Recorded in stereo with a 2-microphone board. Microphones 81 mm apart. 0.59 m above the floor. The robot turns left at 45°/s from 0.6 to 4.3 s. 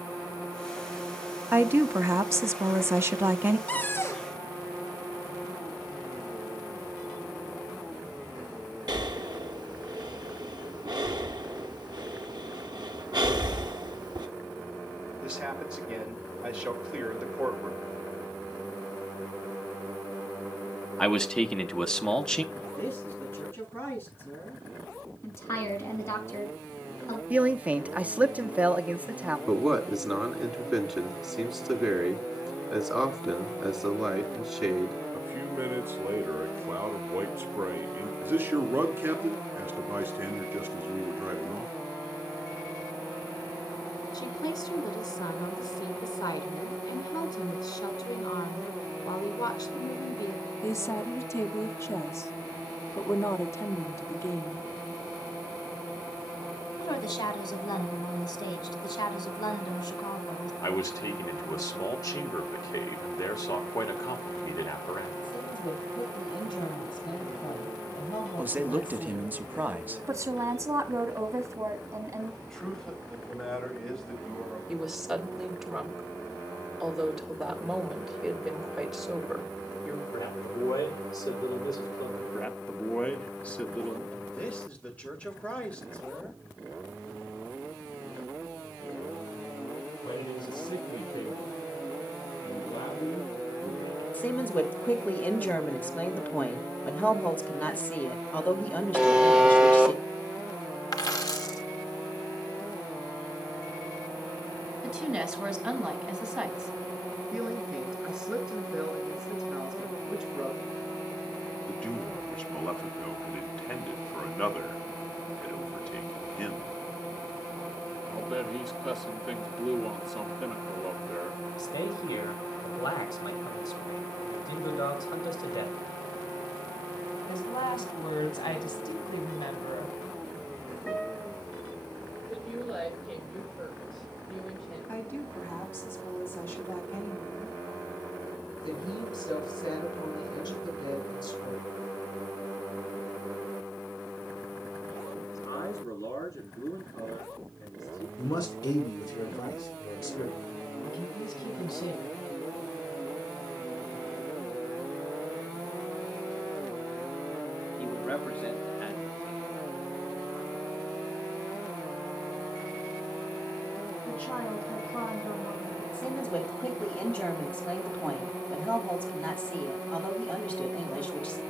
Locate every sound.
1.5 s a woman speaking: 45° right, 0.7 m; by 3.6 s 140° right, 0.7 m
3.7 s a cupboard door: 20° left (ahead or behind), 0.6 m; by 4.3 s 45° left (ahead or behind), 0.6 m
8.9 s breathing: 60° right (ahead or behind), 0.7 m
15.2 s a man speaking: 15° right (ahead or behind), 1.6 m
21.0 s a man speaking: 10° left (ahead or behind), 0.9 m
22.5 s a man speaking: 30° left (ahead or behind), 5.5 m
25.2 s a woman speaking: 35° left (ahead or behind), 4.5 m
27.3 s a man speaking: 15° right (ahead or behind), 0.6 m
29.5 s a man speaking: 5° right (ahead or behind), 1.3 m
35.1 s a man speaking: 30° right (ahead or behind), 1.1 m
38.2 s a man speaking: 30° right (ahead or behind), 1.7 m
44.1 s a woman speaking: 60° left (ahead or behind), 2.0 m
50.6 s a woman speaking: 35° left (ahead or behind), 0.7 m
56.8 s a woman speaking: 65° left (ahead or behind), 1.9 m
60.6 s a man speaking: 50° left (ahead or behind), 1.6 m
65.2 s a woman speaking: 75° left (ahead or behind), 2.5 m
68.4 s a man speaking: 20° right (ahead or behind), 0.7 m
70.1 s a woman speaking: 40° right (ahead or behind), 1.3 m
72.4 s a man speaking: 10° left (ahead or behind), 2.5 m
74.7 s a woman speaking: centre (ahead or behind), 2.0 m
80.1 s a man speaking: 55° left (ahead or behind), 6.5 m
82.3 s a man speaking: 20° left (ahead or behind), 0.9 m
84.1 s a man speaking: 20° left (ahead or behind), 3 m
90.0 s a man speaking: 75° left (ahead or behind), 4 m
94.1 s a woman speaking: 20° left (ahead or behind), 1.1 m
98.9 s a buzzer: 10° right (ahead or behind), 2 m
100.9 s a dropped coin: 50° left (ahead or behind), 0.9 m
104.8 s a woman speaking: 10° right (ahead or behind), 3 m
107.3 s a man speaking: 5° right (ahead or behind), 5 m
111.7 s a man speaking: 15° left (ahead or behind), 1.3 m
118.1 s a man speaking: centre (ahead or behind), 1.3 m
121.4 s a man speaking: 60° left (ahead or behind), 2.5 m
127.3 s a woman speaking: 80° left, 3.5 m
130.9 s a guitar: 20° left (ahead or behind), 6.5 m
132.2 s a woman speaking: 5° left (ahead or behind), 3 m
134.9 s a woman speaking: 30° left (ahead or behind), 4.5 m
138.6 s a woman speaking: 70° left (ahead or behind), 4.5 m
145.3 s a man speaking: 45° left (ahead or behind), 7 m
148.2 s a man speaking: 60° left (ahead or behind), 2 m
150.8 s a man speaking: 70° left (ahead or behind), 2.5 m
157.8 s a man speaking: 20° left (ahead or behind), 0.8 m
164.1 s a woman speaking: 25° left (ahead or behind), 6 m
165.9 s a woman speaking: 20° left (ahead or behind), 4 m